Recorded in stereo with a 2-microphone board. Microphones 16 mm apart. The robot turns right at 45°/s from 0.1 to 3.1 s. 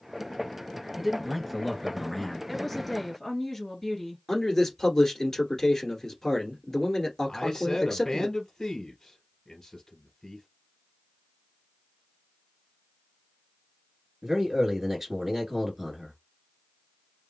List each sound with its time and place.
1.0 s a man speaking: 10° right (ahead or behind), 1.5 m; by 2.4 s 15° left (ahead or behind), 1.5 m
2.5 s a woman speaking: 5° left (ahead or behind), 1.2 m; by 4.2 s 20° left (ahead or behind), 1.2 m
4.3 s a man speaking: 25° left (ahead or behind), 1.4 m
7.3 s a man speaking: 40° left (ahead or behind), 1.6 m
14.2 s a man speaking: 20° right (ahead or behind), 1.8 m